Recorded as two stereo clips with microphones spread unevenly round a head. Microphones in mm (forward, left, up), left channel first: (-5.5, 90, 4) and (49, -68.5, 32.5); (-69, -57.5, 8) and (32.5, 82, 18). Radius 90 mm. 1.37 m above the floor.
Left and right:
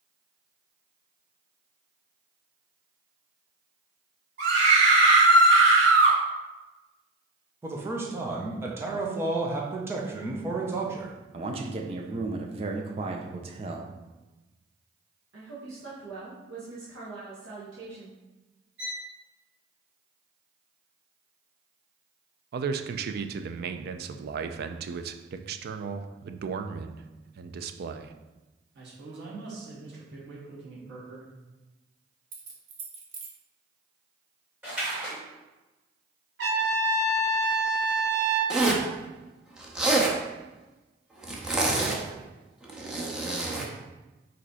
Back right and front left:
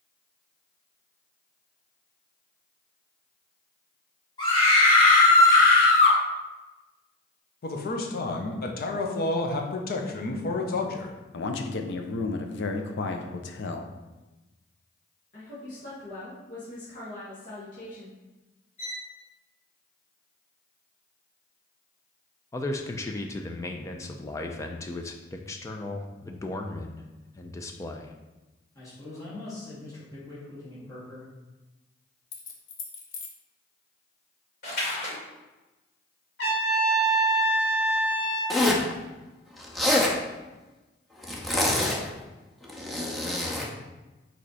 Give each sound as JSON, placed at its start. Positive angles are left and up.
{"t": 4.4, "sound": "a scream", "azimuth_deg": -60, "distance_m": 3.0}
{"t": 7.6, "sound": "a man speaking", "azimuth_deg": -150, "distance_m": 1.0}
{"t": 11.3, "sound": "a man speaking", "azimuth_deg": -130, "distance_m": 0.8}
{"t": 15.3, "sound": "a woman speaking", "azimuth_deg": -80, "distance_m": 1.6}
{"t": 18.8, "sound": "a violin", "azimuth_deg": -65, "distance_m": 1.8}
{"t": 22.5, "sound": "a man speaking", "azimuth_deg": -50, "distance_m": 0.5}
{"t": 28.8, "sound": "a man speaking", "azimuth_deg": -55, "distance_m": 2.5}
{"t": 32.3, "sound": "keys jangling", "azimuth_deg": -120, "distance_m": 1.0}
{"t": 34.6, "sound": "a splash", "azimuth_deg": -150, "distance_m": 2.5}
{"t": 36.4, "sound": "a trumpet", "azimuth_deg": -100, "distance_m": 2.0}
{"t": 38.5, "sound": "a zipper", "azimuth_deg": -25, "distance_m": 0.7}